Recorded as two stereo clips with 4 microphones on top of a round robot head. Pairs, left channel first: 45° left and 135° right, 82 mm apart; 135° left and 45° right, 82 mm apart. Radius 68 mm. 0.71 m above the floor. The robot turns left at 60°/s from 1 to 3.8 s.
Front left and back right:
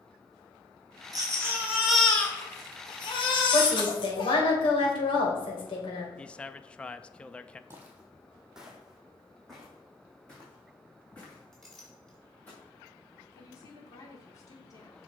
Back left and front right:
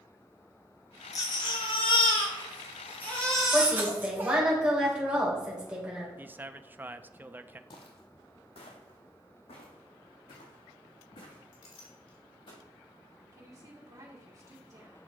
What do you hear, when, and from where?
1.1 s a baby crying: straight behind, 2 m; by 4.4 s 20° left, 2 m
3.5 s a woman speaking: 50° left, 3 m; by 6.1 s 35° left, 3 m
6.2 s a man speaking: 15° right, 0.5 m
7.7 s footsteps: 160° left, 1.5 m; by 12.5 s 115° left, 4.5 m
11.5 s a clink: 125° left, 2.5 m
13.3 s a woman speaking: straight ahead, 2.5 m